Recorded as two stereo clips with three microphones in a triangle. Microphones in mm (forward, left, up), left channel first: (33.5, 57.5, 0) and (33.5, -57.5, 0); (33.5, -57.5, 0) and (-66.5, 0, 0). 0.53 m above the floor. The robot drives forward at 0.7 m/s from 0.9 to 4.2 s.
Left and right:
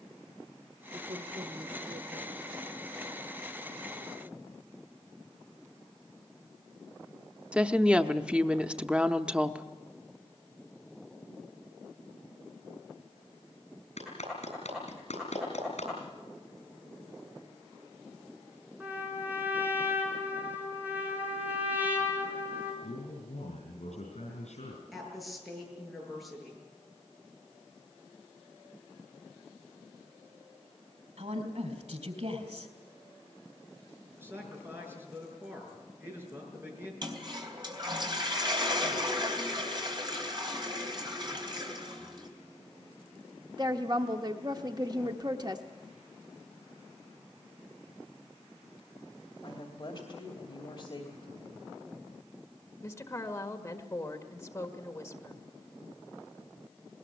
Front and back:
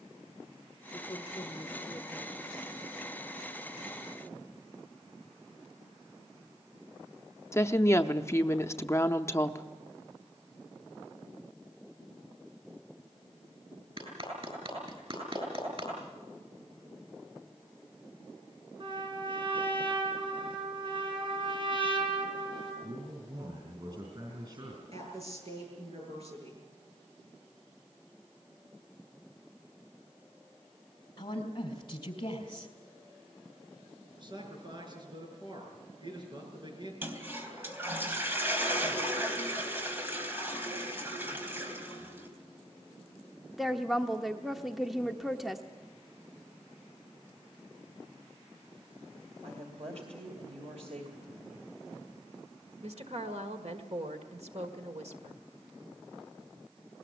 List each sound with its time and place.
0.9 s a woman speaking: 75° right, 1.9 m; by 2.7 s 115° right, 2.0 m
7.5 s a woman speaking: 20° right, 0.7 m
14.0 s a clap: 110° left, 8 m
18.8 s a trumpet: 165° right, 5 m
22.8 s a man speaking: 105° left, 5 m
24.9 s a woman speaking: straight behind, 8.5 m
31.2 s a woman speaking: 75° right, 4 m
34.2 s a man speaking: 160° right, 6.5 m
37.0 s a toilet flushing: 140° right, 3.5 m
43.6 s a woman speaking: 120° right, 1.0 m
49.4 s a woman speaking: 135° left, 2.5 m
52.8 s a woman speaking: 155° left, 1.7 m